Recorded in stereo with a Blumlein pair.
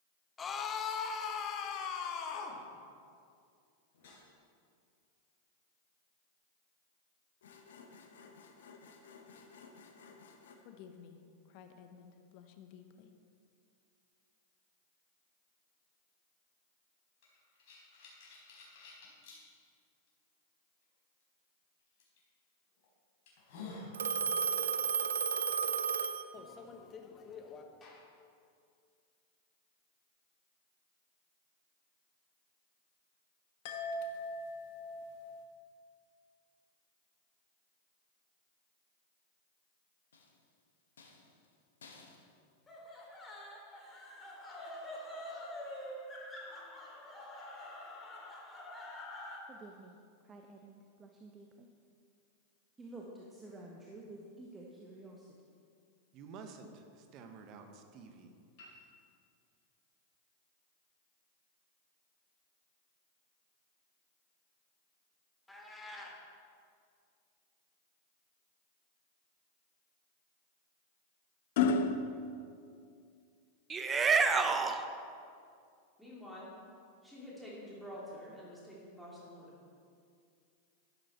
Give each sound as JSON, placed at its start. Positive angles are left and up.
{"t": 0.4, "sound": "a scream", "azimuth_deg": 20, "distance_m": 1.1}
{"t": 3.9, "sound": "a whoosh", "azimuth_deg": 55, "distance_m": 5.0}
{"t": 7.4, "sound": "sawing", "azimuth_deg": 60, "distance_m": 1.4}
{"t": 10.7, "sound": "a woman speaking", "azimuth_deg": 45, "distance_m": 1.0}
{"t": 17.2, "sound": "breathing", "azimuth_deg": 50, "distance_m": 5.0}
{"t": 23.9, "sound": "a phone ringing", "azimuth_deg": -65, "distance_m": 0.6}
{"t": 26.3, "sound": "a microwave", "azimuth_deg": 25, "distance_m": 1.2}
{"t": 27.8, "sound": "a gunshot", "azimuth_deg": 20, "distance_m": 3.5}
{"t": 33.6, "sound": "a chime", "azimuth_deg": 50, "distance_m": 1.3}
{"t": 40.1, "sound": "a rattle", "azimuth_deg": 70, "distance_m": 1.7}
{"t": 42.7, "sound": "laughter", "azimuth_deg": 15, "distance_m": 3.5}
{"t": 49.5, "sound": "a woman speaking", "azimuth_deg": -20, "distance_m": 0.9}
{"t": 52.8, "sound": "a woman speaking", "azimuth_deg": -15, "distance_m": 1.4}
{"t": 56.1, "sound": "a man speaking", "azimuth_deg": -40, "distance_m": 1.3}
{"t": 58.6, "sound": "a piano", "azimuth_deg": 45, "distance_m": 5.0}
{"t": 65.5, "sound": "a cat meowing", "azimuth_deg": 5, "distance_m": 1.8}
{"t": 71.6, "sound": "hammering", "azimuth_deg": 50, "distance_m": 0.7}
{"t": 73.7, "sound": "a shout", "azimuth_deg": -20, "distance_m": 1.0}
{"t": 76.0, "sound": "a woman speaking", "azimuth_deg": -5, "distance_m": 3.0}